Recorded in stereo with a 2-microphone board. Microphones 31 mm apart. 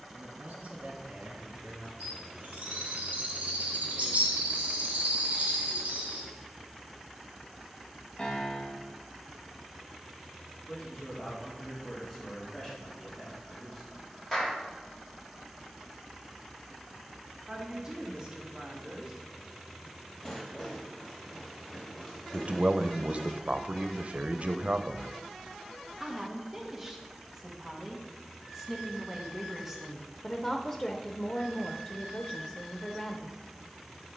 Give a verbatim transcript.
Switching to about one hundred words for a refreshment will help loosen up. How do you do, Mister Flanders? The dwelling was the property of the fairy Jocapa. I haven't finished, said Polly, snipping away vigorously. But her thought was directed more and more to the approaching scene with her grandmother.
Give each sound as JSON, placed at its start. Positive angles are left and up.
{"t": 0.1, "sound": "a man speaking", "side_deg": -65, "distance_m": 3.0}
{"t": 2.0, "sound": "a bird", "side_deg": -45, "distance_m": 3.5}
{"t": 8.2, "sound": "a piano", "side_deg": 35, "distance_m": 2.0}
{"t": 10.7, "sound": "a man speaking", "side_deg": 25, "distance_m": 3.0}
{"t": 14.3, "sound": "a clap", "side_deg": 20, "distance_m": 4.0}
{"t": 17.5, "sound": "a woman speaking", "side_deg": -15, "distance_m": 2.0}
{"t": 20.2, "sound": "a rattle", "side_deg": 20, "distance_m": 3.0}
{"t": 22.3, "sound": "a man speaking", "side_deg": -45, "distance_m": 0.5}
{"t": 26.0, "sound": "a woman speaking", "side_deg": 0, "distance_m": 1.3}
{"t": 30.2, "sound": "a woman speaking", "side_deg": 25, "distance_m": 0.6}